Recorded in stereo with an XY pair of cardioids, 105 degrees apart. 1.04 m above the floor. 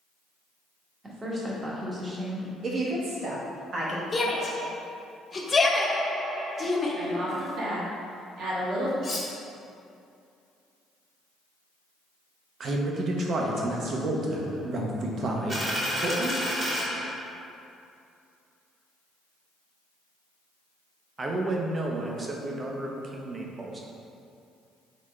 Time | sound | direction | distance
1.0 | a woman speaking | 25° right | 1.2 m
2.6 | a woman speaking | 45° right | 1.1 m
4.1 | a shout | 30° left | 0.9 m
7.0 | a woman speaking | 65° right | 1.7 m
9.0 | cutlery clinking | 35° left | 0.8 m
12.6 | a man speaking | 50° right | 0.8 m
15.5 | a dropped coin | 25° right | 1.2 m
21.2 | a man speaking | 30° right | 0.7 m